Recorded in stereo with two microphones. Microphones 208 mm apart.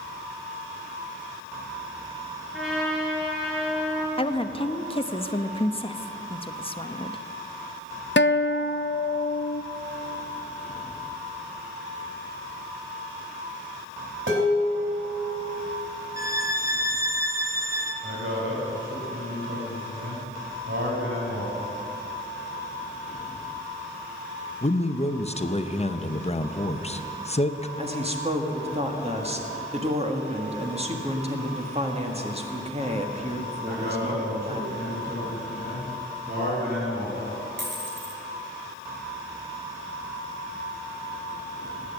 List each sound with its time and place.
2.5 s a trumpet: centre (ahead or behind), 5.5 m
4.2 s a woman speaking: 25° left (ahead or behind), 0.7 m
8.2 s a guitar: 60° left (ahead or behind), 0.6 m
14.3 s dishes clattering: 70° right (ahead or behind), 4 m
16.2 s a violin: 45° left (ahead or behind), 1.5 m
18.0 s a man speaking: 70° right (ahead or behind), 5.5 m
24.6 s a man speaking: 30° left (ahead or behind), 0.8 m
27.8 s a woman speaking: 30° right (ahead or behind), 1.7 m
33.6 s a man speaking: 50° right (ahead or behind), 7 m
37.6 s a dropped coin: 65° right (ahead or behind), 3 m